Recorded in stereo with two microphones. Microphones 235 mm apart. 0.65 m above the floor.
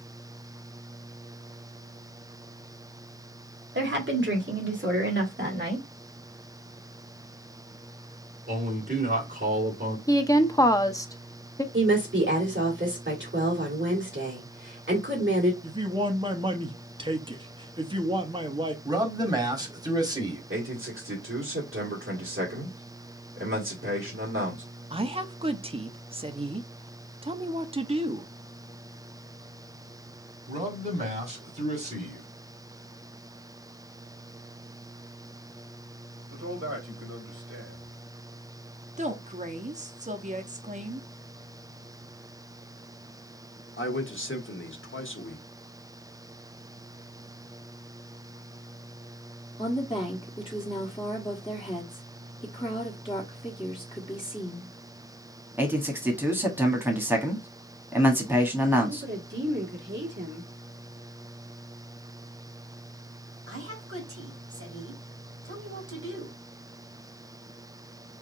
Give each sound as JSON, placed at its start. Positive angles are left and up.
{"t": 3.8, "sound": "a woman speaking", "side_deg": -50, "distance_m": 1.7}
{"t": 8.5, "sound": "a man speaking", "side_deg": -40, "distance_m": 3.0}
{"t": 10.1, "sound": "a woman speaking", "side_deg": 15, "distance_m": 0.6}
{"t": 11.7, "sound": "a woman speaking", "side_deg": -50, "distance_m": 2.5}
{"t": 15.6, "sound": "a man speaking", "side_deg": -20, "distance_m": 0.8}
{"t": 18.9, "sound": "a man speaking", "side_deg": -15, "distance_m": 1.5}
{"t": 20.5, "sound": "a man speaking", "side_deg": -60, "distance_m": 1.9}
{"t": 24.9, "sound": "a woman speaking", "side_deg": -25, "distance_m": 0.6}
{"t": 30.5, "sound": "a man speaking", "side_deg": -30, "distance_m": 1.9}
{"t": 36.3, "sound": "a man speaking", "side_deg": -70, "distance_m": 2.5}
{"t": 39.0, "sound": "a woman speaking", "side_deg": -30, "distance_m": 0.9}
{"t": 43.8, "sound": "a man speaking", "side_deg": 55, "distance_m": 1.1}
{"t": 49.6, "sound": "a woman speaking", "side_deg": 20, "distance_m": 1.0}
{"t": 55.6, "sound": "a man speaking", "side_deg": -10, "distance_m": 1.4}
{"t": 58.9, "sound": "a woman speaking", "side_deg": -50, "distance_m": 1.7}
{"t": 63.5, "sound": "a woman speaking", "side_deg": -70, "distance_m": 2.5}